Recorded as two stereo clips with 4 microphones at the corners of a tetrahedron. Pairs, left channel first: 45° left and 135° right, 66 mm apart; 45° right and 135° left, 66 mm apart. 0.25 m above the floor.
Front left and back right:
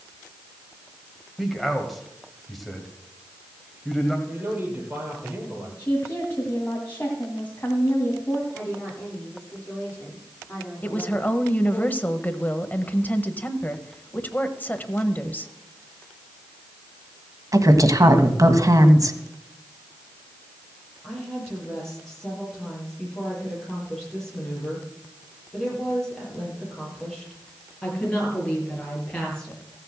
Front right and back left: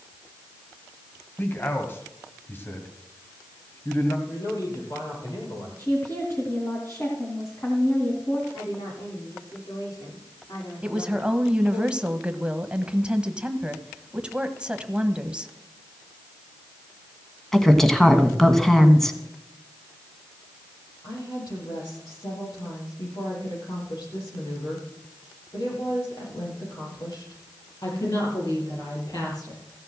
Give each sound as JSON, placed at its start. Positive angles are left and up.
{"t": 1.4, "sound": "a man speaking", "azimuth_deg": -45, "distance_m": 1.3}
{"t": 4.3, "sound": "a man speaking", "azimuth_deg": -70, "distance_m": 6.0}
{"t": 5.8, "sound": "a woman speaking", "azimuth_deg": -10, "distance_m": 2.0}
{"t": 8.5, "sound": "a woman speaking", "azimuth_deg": -25, "distance_m": 9.5}
{"t": 10.8, "sound": "a woman speaking", "azimuth_deg": 80, "distance_m": 1.1}
{"t": 17.5, "sound": "a woman speaking", "azimuth_deg": -125, "distance_m": 1.5}
{"t": 21.0, "sound": "a woman speaking", "azimuth_deg": -40, "distance_m": 6.5}
{"t": 27.8, "sound": "a woman speaking", "azimuth_deg": -30, "distance_m": 5.5}